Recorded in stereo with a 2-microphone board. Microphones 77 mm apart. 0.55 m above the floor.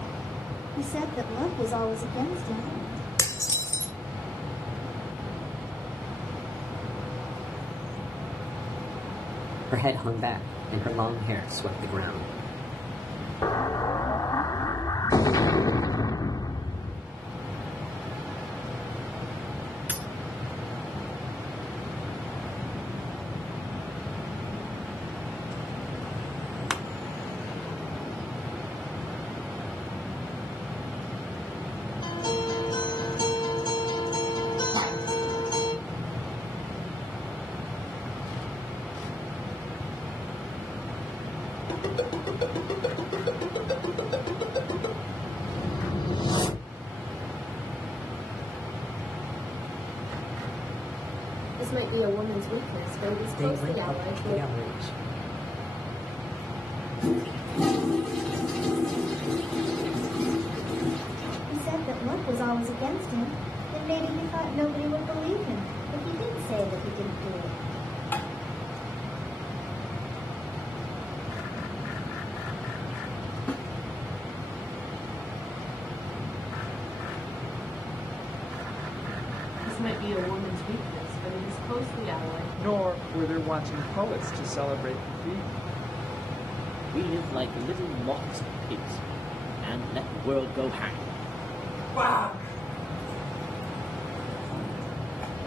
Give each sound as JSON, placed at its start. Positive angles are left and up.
{"t": 0.8, "sound": "a woman speaking", "side_deg": 10, "distance_m": 1.6}
{"t": 3.2, "sound": "dishes clattering", "side_deg": 40, "distance_m": 1.7}
{"t": 9.7, "sound": "a man speaking", "side_deg": -35, "distance_m": 1.2}
{"t": 13.4, "sound": "an explosion", "side_deg": 55, "distance_m": 0.6}
{"t": 19.9, "sound": "a dropped coin", "side_deg": -20, "distance_m": 0.8}
{"t": 26.7, "sound": "crushing", "side_deg": -5, "distance_m": 1.0}
{"t": 32.0, "sound": "a guitar", "side_deg": 75, "distance_m": 2.5}
{"t": 34.8, "sound": "a gunshot", "side_deg": -70, "distance_m": 4.0}
{"t": 41.7, "sound": "a ringtone", "side_deg": 80, "distance_m": 4.0}
{"t": 45.1, "sound": "a whoosh", "side_deg": 80, "distance_m": 3.0}
{"t": 51.6, "sound": "a woman speaking", "side_deg": -45, "distance_m": 1.6}
{"t": 53.4, "sound": "a man speaking", "side_deg": -10, "distance_m": 1.7}
{"t": 57.0, "sound": "a toilet flushing", "side_deg": 10, "distance_m": 3.5}
{"t": 61.5, "sound": "a woman speaking", "side_deg": -20, "distance_m": 2.5}
{"t": 68.1, "sound": "tapping", "side_deg": 25, "distance_m": 1.0}
{"t": 73.5, "sound": "a snare drum", "side_deg": 20, "distance_m": 0.9}
{"t": 79.6, "sound": "a woman speaking", "side_deg": 5, "distance_m": 5.0}
{"t": 82.6, "sound": "a woman speaking", "side_deg": -10, "distance_m": 0.7}
{"t": 86.9, "sound": "a man speaking", "side_deg": -15, "distance_m": 0.7}
{"t": 92.0, "sound": "a shout", "side_deg": 25, "distance_m": 3.5}